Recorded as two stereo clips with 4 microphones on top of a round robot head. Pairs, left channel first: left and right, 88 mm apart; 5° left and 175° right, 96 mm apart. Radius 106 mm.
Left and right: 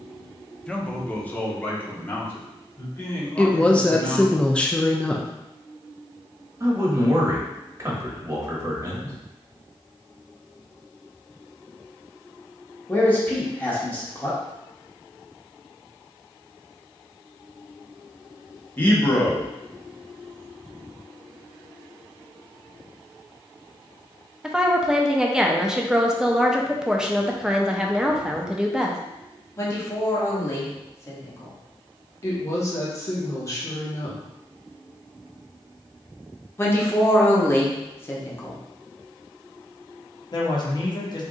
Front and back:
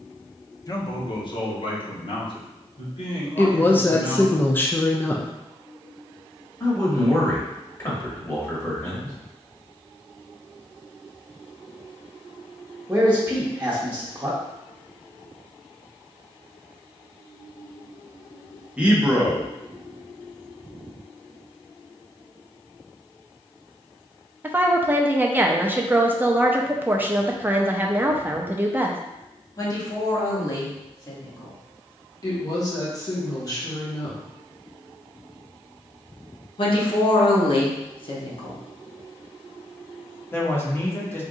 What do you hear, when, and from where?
0.7 s a man speaking: 15° left, 0.8 m; by 4.4 s 25° left, 3 m
3.4 s a woman speaking: 30° left, 0.6 m
6.6 s a man speaking: 50° right, 1.7 m
12.9 s a man speaking: 140° left, 1.2 m
18.8 s a man speaking: 125° left, 1.2 m
24.4 s a woman speaking: 155° right, 0.6 m
29.6 s a woman speaking: 40° left, 1.8 m
32.2 s a woman speaking: 40° left, 1.4 m
36.6 s a woman speaking: 25° left, 1.3 m
40.3 s a man speaking: 70° left, 1.3 m